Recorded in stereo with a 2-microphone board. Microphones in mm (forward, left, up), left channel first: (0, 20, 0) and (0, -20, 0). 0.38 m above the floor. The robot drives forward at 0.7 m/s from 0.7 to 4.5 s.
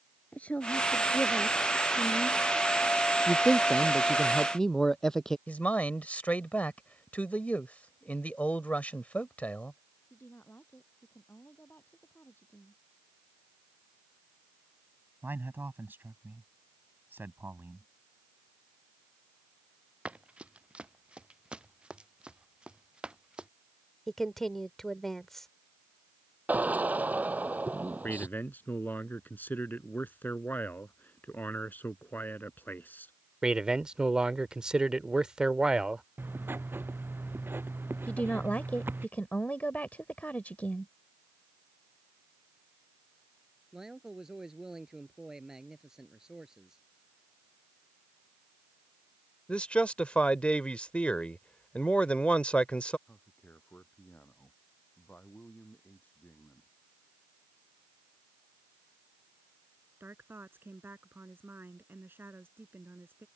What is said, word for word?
I shall have to give up, you know. You think then that you can help me more efficacious? His mind strayed back to the youth in the old Russian folk tale. If you do not like it, you can only go back to the cottage again. Mine hath often struck me, said Pauline. He continued to advance. Great events no longer considered it worth their while to honor so quiet a place. Great events no longer considered it worth their while. If you do not like it, you can only go back to the cottage again. My uncle was always willing to employ magnificent resources. This justified Davy's theory, and more than once I consulted How to Care for a Piano by William H. Damon. Dark thoughts came back upon his mind, and the shadows deepened on his face.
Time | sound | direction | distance
0.3 | a woman speaking | 35° left (ahead or behind) | ?
3.3 | a man speaking | 10° left (ahead or behind) | ?
5.5 | a man speaking | 40° left (ahead or behind) | ?
10.1 | a woman speaking | 65° left (ahead or behind) | ?
15.2 | a man speaking | 65° right (ahead or behind) | ?
20.1 | running footsteps | 30° right (ahead or behind) | ?
24.1 | a woman speaking | 10° left (ahead or behind) | ?
26.5 | a drill | 50° right (ahead or behind) | ?
28.0 | a man speaking | 60° left (ahead or behind) | ?
33.4 | a man speaking | 20° right (ahead or behind) | ?
36.2 | writing | 70° right (ahead or behind) | ?
38.1 | a woman speaking | 45° left (ahead or behind) | ?
43.7 | a man speaking | 20° right (ahead or behind) | ?
49.5 | a man speaking | 30° left (ahead or behind) | ?
53.1 | a man speaking | 50° left (ahead or behind) | ?
60.0 | a woman speaking | 70° right (ahead or behind) | ?